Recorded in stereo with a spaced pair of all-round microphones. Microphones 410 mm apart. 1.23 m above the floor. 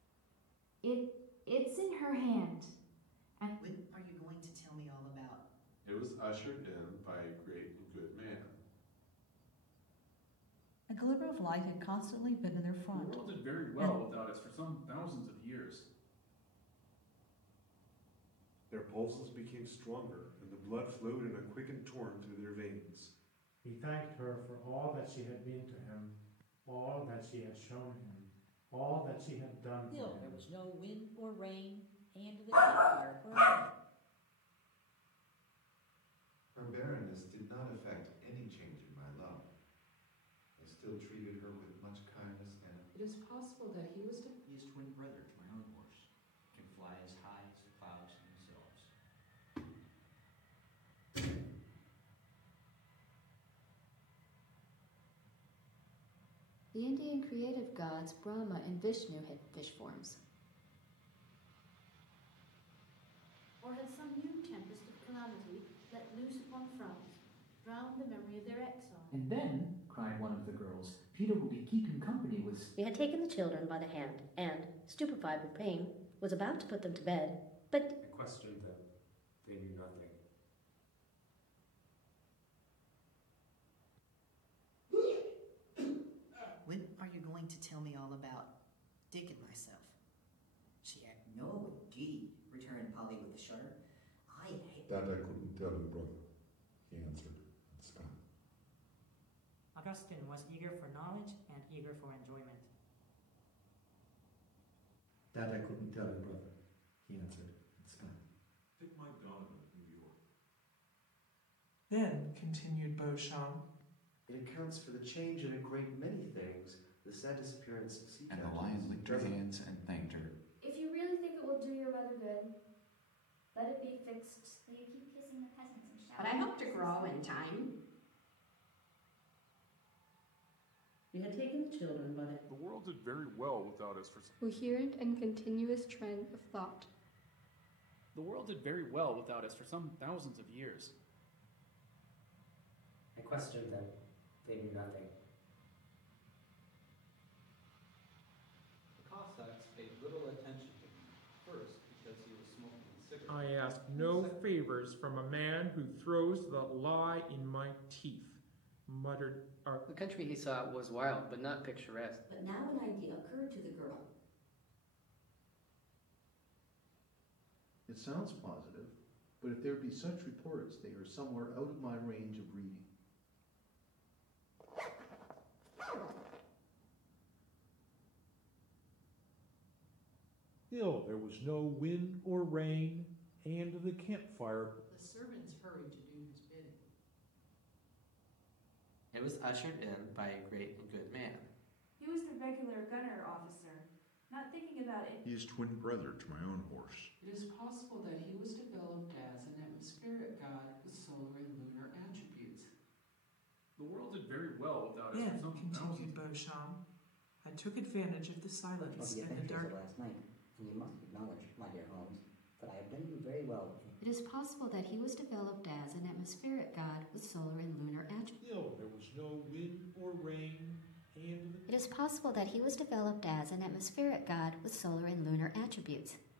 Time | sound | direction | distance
0.8 | a woman speaking | 45° right (ahead or behind) | 0.8 m
3.6 | a man speaking | 65° right (ahead or behind) | 2.5 m
5.8 | a man speaking | 85° right | 5.5 m
10.9 | a woman speaking | 80° left | 1.1 m
12.9 | a man speaking | 25° left (ahead or behind) | 2.0 m
18.7 | a man speaking | 5° right (ahead or behind) | 2 m
23.6 | a man speaking | 30° left (ahead or behind) | 3 m
29.9 | a man speaking | 10° left (ahead or behind) | 1.0 m
32.5 | a shout | 45° left (ahead or behind) | 0.6 m
36.5 | a man speaking | 50° left (ahead or behind) | 4 m
42.9 | a woman speaking | 40° right (ahead or behind) | 3.5 m
44.5 | a man speaking | 70° right (ahead or behind) | 3 m
49.6 | a thud | centre (ahead or behind) | 1.1 m
51.1 | a thud | 55° left (ahead or behind) | 4 m
56.7 | a woman speaking | 10° left (ahead or behind) | 1.1 m
63.6 | a woman speaking | centre (ahead or behind) | 4 m
69.1 | a man speaking | 10° right (ahead or behind) | 1.2 m
72.8 | a woman speaking | centre (ahead or behind) | 1.3 m
78.0 | a man speaking | 50° left (ahead or behind) | 2 m
84.9 | a shout | 35° right (ahead or behind) | 6 m
86.7 | a man speaking | 55° right (ahead or behind) | 0.9 m
91.2 | a man speaking | 60° right (ahead or behind) | 3.5 m
94.9 | a man speaking | 15° right (ahead or behind) | 3.5 m
99.8 | a man speaking | 45° right (ahead or behind) | 1.2 m
105.3 | a man speaking | 40° left (ahead or behind) | 3.5 m
108.8 | a man speaking | 40° right (ahead or behind) | 6 m
111.9 | a woman speaking | 85° left | 1.4 m
114.3 | a man speaking | 35° left (ahead or behind) | 4 m
118.3 | a man speaking | 70° left (ahead or behind) | 1.3 m
120.6 | a woman speaking | 80° right | 3 m
124.7 | a woman speaking | 85° right | 2.5 m
126.2 | a woman speaking | 65° left (ahead or behind) | 2 m
131.1 | a woman speaking | 30° left (ahead or behind) | 2 m
132.5 | a man speaking | 10° right (ahead or behind) | 0.6 m
134.4 | a woman speaking | centre (ahead or behind) | 1.1 m
138.2 | a man speaking | 20° right (ahead or behind) | 0.5 m
143.2 | a man speaking | 60° left (ahead or behind) | 2.5 m
149.0 | a man speaking | 10° right (ahead or behind) | 2 m
153.3 | a woman speaking | 35° right (ahead or behind) | 0.6 m
159.9 | a man speaking | centre (ahead or behind) | 1.2 m
162.3 | a woman speaking | 40° right (ahead or behind) | 5 m
167.9 | a man speaking | 5° right (ahead or behind) | 1.3 m
174.6 | a zipper | centre (ahead or behind) | 0.8 m
180.7 | a man speaking | 5° right (ahead or behind) | 0.5 m
184.9 | a woman speaking | 50° left (ahead or behind) | 2 m
189.1 | a man speaking | 55° right (ahead or behind) | 1.0 m
192.0 | a woman speaking | 60° right (ahead or behind) | 3 m
195.2 | a man speaking | 35° left (ahead or behind) | 0.8 m
197.2 | a woman speaking | 60° right (ahead or behind) | 5 m
203.8 | a man speaking | 40° right (ahead or behind) | 2.5 m
205.1 | a woman speaking | 40° left (ahead or behind) | 1.2 m
208.8 | a man speaking | 10° right (ahead or behind) | 3 m
214.0 | a woman speaking | 50° left (ahead or behind) | 1.0 m
218.4 | a man speaking | 15° right (ahead or behind) | 2.5 m
221.7 | a woman speaking | 75° left (ahead or behind) | 0.6 m